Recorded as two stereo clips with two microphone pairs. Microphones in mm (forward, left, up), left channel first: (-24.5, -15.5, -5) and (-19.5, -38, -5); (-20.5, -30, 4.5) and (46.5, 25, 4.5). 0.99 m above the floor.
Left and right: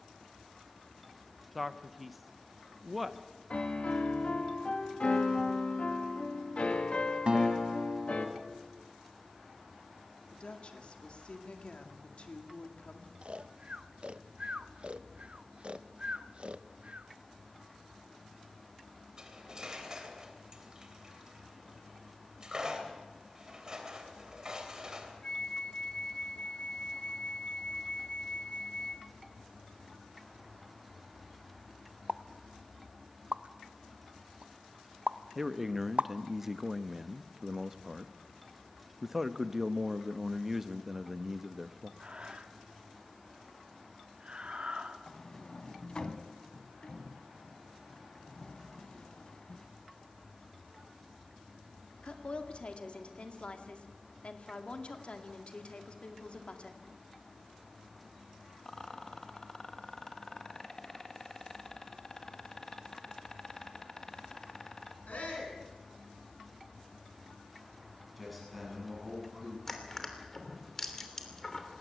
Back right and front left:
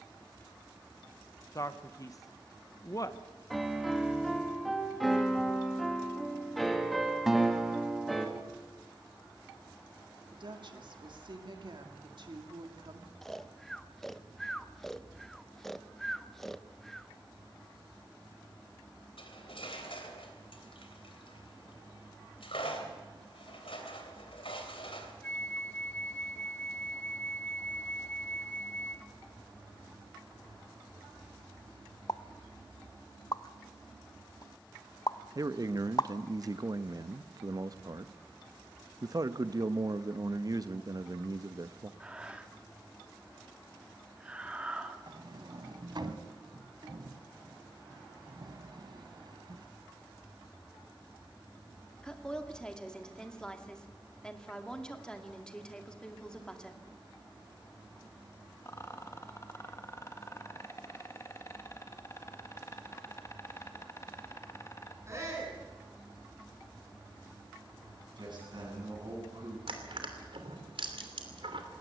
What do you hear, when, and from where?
1.6 s a man speaking: 160° right, 0.9 m
3.5 s a piano: 130° left, 1.9 m
7.3 s a guitar: 45° right, 1.3 m
10.3 s a woman speaking: 65° left, 2 m
13.2 s snoring: 55° right, 0.6 m
19.2 s cutlery clinking: 140° right, 3 m
25.2 s a flute: 150° left, 1.1 m
32.1 s a pop: 100° right, 0.6 m
35.4 s a man speaking: 5° right, 0.8 m
42.0 s breathing: 35° right, 1.7 m
45.1 s a sliding door: 60° left, 1.5 m
52.0 s a woman speaking: 140° left, 2.0 m
58.6 s a rattle: 165° left, 1.8 m
65.1 s a shout: 95° left, 8.5 m
68.2 s a man speaking: 10° left, 8.5 m
69.7 s crushing: 30° left, 3 m